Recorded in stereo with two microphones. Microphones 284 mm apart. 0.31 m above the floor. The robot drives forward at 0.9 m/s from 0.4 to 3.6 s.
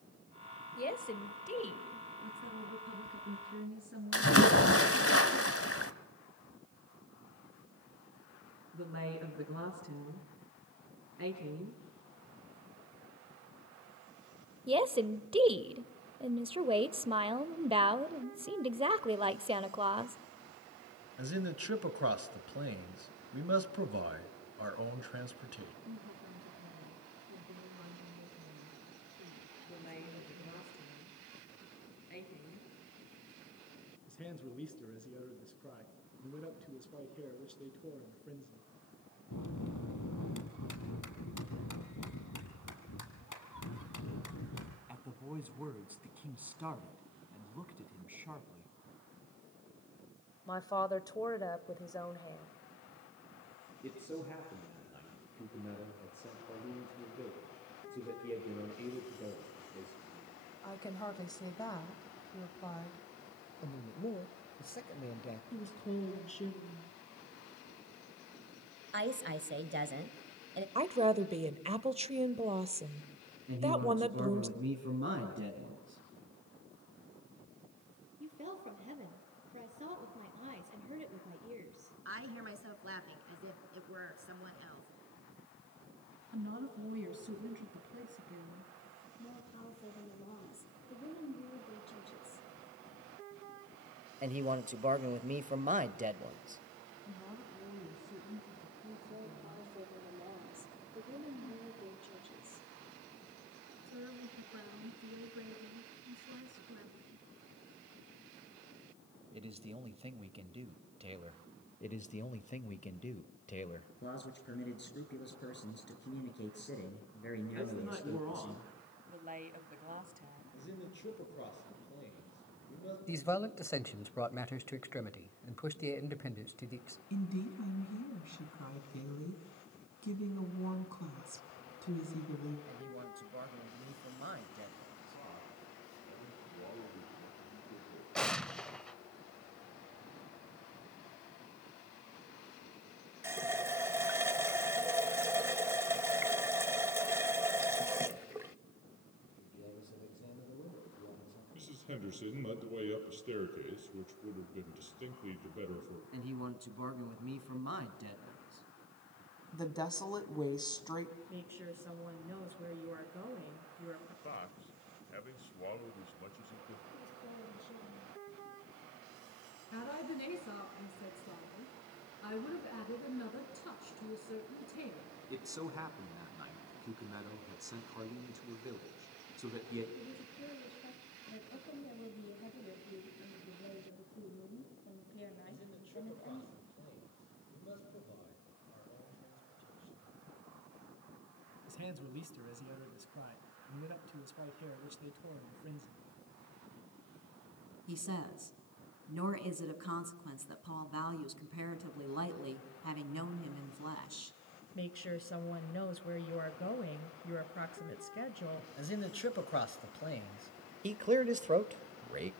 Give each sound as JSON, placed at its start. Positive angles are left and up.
{"t": 0.8, "sound": "a woman speaking", "side_deg": 30, "distance_m": 1.4}
{"t": 2.2, "sound": "a woman speaking", "side_deg": -55, "distance_m": 3.0}
{"t": 4.1, "sound": "a splash", "side_deg": 50, "distance_m": 1.8}
{"t": 8.7, "sound": "a woman speaking", "side_deg": -45, "distance_m": 4.5}
{"t": 14.7, "sound": "a woman speaking", "side_deg": -20, "distance_m": 0.9}
{"t": 21.2, "sound": "a man speaking", "side_deg": -50, "distance_m": 1.7}
{"t": 25.9, "sound": "a woman speaking", "side_deg": -70, "distance_m": 4.5}
{"t": 29.6, "sound": "a woman speaking", "side_deg": 35, "distance_m": 6.0}
{"t": 34.1, "sound": "a man speaking", "side_deg": 5, "distance_m": 4.0}
{"t": 39.3, "sound": "a bell", "side_deg": 85, "distance_m": 2.5}
{"t": 44.9, "sound": "a man speaking", "side_deg": -5, "distance_m": 2.5}
{"t": 50.5, "sound": "a woman speaking", "side_deg": 15, "distance_m": 1.2}
{"t": 53.8, "sound": "a man speaking", "side_deg": 5, "distance_m": 7.0}
{"t": 60.6, "sound": "a woman speaking", "side_deg": 15, "distance_m": 1.9}
{"t": 63.6, "sound": "a man speaking", "side_deg": 30, "distance_m": 1.0}
{"t": 65.5, "sound": "a woman speaking", "side_deg": 25, "distance_m": 4.0}
{"t": 68.9, "sound": "a woman speaking", "side_deg": -40, "distance_m": 1.6}
{"t": 70.8, "sound": "a woman speaking", "side_deg": -20, "distance_m": 1.1}
{"t": 73.5, "sound": "a man speaking", "side_deg": -40, "distance_m": 4.0}
{"t": 78.2, "sound": "a woman speaking", "side_deg": -25, "distance_m": 5.5}
{"t": 82.0, "sound": "a woman speaking", "side_deg": -45, "distance_m": 3.0}
{"t": 86.3, "sound": "a woman speaking", "side_deg": -40, "distance_m": 3.5}
{"t": 89.2, "sound": "a woman speaking", "side_deg": 20, "distance_m": 5.5}
{"t": 94.2, "sound": "a man speaking", "side_deg": -25, "distance_m": 1.0}
{"t": 97.0, "sound": "a woman speaking", "side_deg": 0, "distance_m": 3.5}
{"t": 99.0, "sound": "a woman speaking", "side_deg": -20, "distance_m": 8.0}
{"t": 103.9, "sound": "a woman speaking", "side_deg": -55, "distance_m": 4.0}
{"t": 109.3, "sound": "a man speaking", "side_deg": -20, "distance_m": 1.4}
{"t": 111.8, "sound": "a man speaking", "side_deg": 25, "distance_m": 0.9}
{"t": 114.0, "sound": "a man speaking", "side_deg": 35, "distance_m": 4.0}
{"t": 117.5, "sound": "a man speaking", "side_deg": -5, "distance_m": 4.0}
{"t": 119.1, "sound": "a woman speaking", "side_deg": -25, "distance_m": 2.0}
{"t": 120.5, "sound": "a man speaking", "side_deg": 35, "distance_m": 7.0}
{"t": 123.1, "sound": "a man speaking", "side_deg": 10, "distance_m": 1.1}
{"t": 127.1, "sound": "a woman speaking", "side_deg": 65, "distance_m": 3.5}
{"t": 132.7, "sound": "a man speaking", "side_deg": -45, "distance_m": 1.8}
{"t": 135.1, "sound": "a man speaking", "side_deg": 65, "distance_m": 5.5}
{"t": 138.2, "sound": "an explosion", "side_deg": 5, "distance_m": 0.6}
{"t": 143.2, "sound": "a running tap", "side_deg": -10, "distance_m": 0.7}
{"t": 149.2, "sound": "a man speaking", "side_deg": 65, "distance_m": 10.0}
{"t": 151.5, "sound": "a man speaking", "side_deg": -25, "distance_m": 5.5}
{"t": 156.1, "sound": "a man speaking", "side_deg": -55, "distance_m": 2.5}
{"t": 159.5, "sound": "a woman speaking", "side_deg": 15, "distance_m": 3.0}
{"t": 161.3, "sound": "a woman speaking", "side_deg": -10, "distance_m": 5.0}
{"t": 164.2, "sound": "a man speaking", "side_deg": 40, "distance_m": 1.3}
{"t": 166.9, "sound": "a woman speaking", "side_deg": 50, "distance_m": 6.5}
{"t": 169.7, "sound": "a woman speaking", "side_deg": 60, "distance_m": 5.5}
{"t": 175.3, "sound": "a man speaking", "side_deg": -10, "distance_m": 3.5}
{"t": 179.9, "sound": "a woman speaking", "side_deg": 35, "distance_m": 2.5}
{"t": 185.5, "sound": "a man speaking", "side_deg": 45, "distance_m": 7.5}
{"t": 191.7, "sound": "a man speaking", "side_deg": -55, "distance_m": 1.7}
{"t": 197.9, "sound": "a woman speaking", "side_deg": -60, "distance_m": 2.0}
{"t": 204.8, "sound": "a woman speaking", "side_deg": 45, "distance_m": 1.2}
{"t": 208.8, "sound": "a man speaking", "side_deg": 45, "distance_m": 1.4}
{"t": 210.8, "sound": "a man speaking", "side_deg": -25, "distance_m": 0.9}